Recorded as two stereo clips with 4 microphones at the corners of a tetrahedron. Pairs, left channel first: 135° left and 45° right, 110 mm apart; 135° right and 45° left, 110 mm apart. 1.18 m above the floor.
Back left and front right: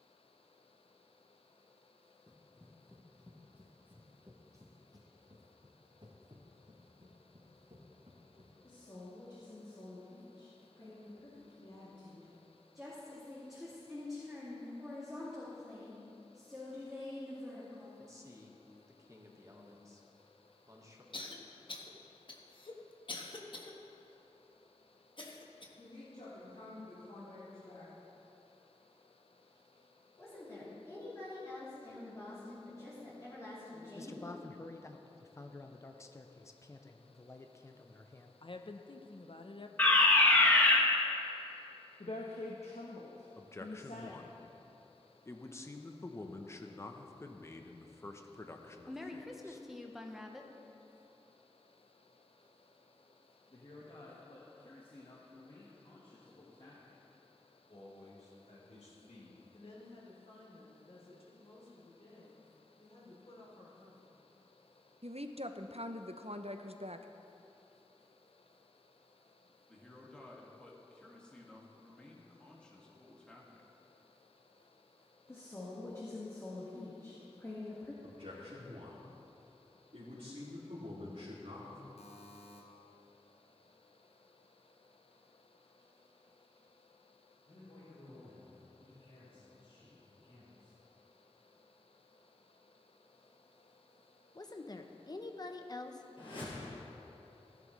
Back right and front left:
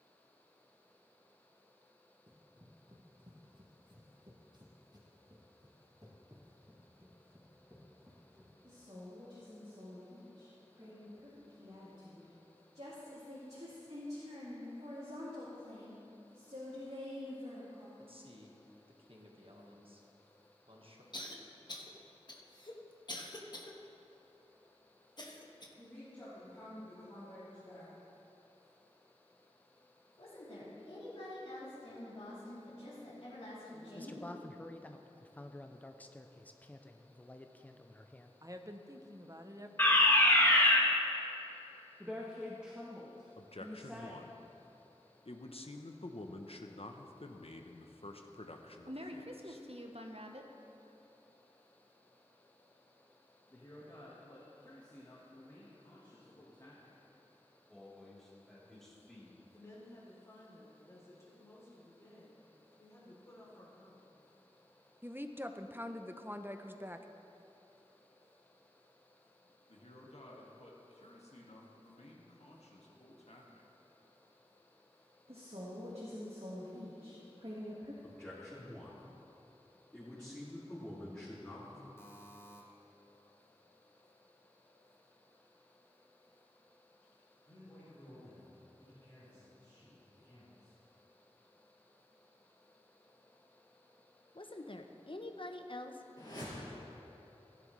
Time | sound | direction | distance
2.3 | running footsteps | 50° left | 2 m
8.6 | a woman speaking | 90° left | 2.5 m
12.8 | a woman speaking | 40° left | 2.5 m
18.0 | a man speaking | 15° left | 1.4 m
21.1 | a cough | 175° left | 1.3 m
25.8 | a woman speaking | 150° left | 3.5 m
30.2 | a woman speaking | 165° right | 3 m
34.0 | a man speaking | 160° left | 0.5 m
38.4 | a woman speaking | 100° left | 0.7 m
39.8 | a fire alarm | 175° right | 1.4 m
42.0 | a woman speaking | 125° left | 1.0 m
43.4 | a man speaking | 160° right | 0.8 m
48.9 | a woman speaking | 40° left | 0.9 m
53.5 | a man speaking | 170° left | 1.4 m
57.7 | a man speaking | 140° left | 3.5 m
59.5 | a woman speaking | 160° left | 3 m
65.0 | a woman speaking | 25° right | 0.6 m
69.7 | a man speaking | 145° right | 1.8 m
75.3 | a woman speaking | 70° left | 1.7 m
78.0 | a man speaking | 55° right | 2.5 m
82.0 | a buzzer | 155° left | 1.1 m
87.5 | a man speaking | 155° left | 4 m
94.3 | a woman speaking | 175° right | 0.7 m
96.2 | a whoosh | 175° left | 4 m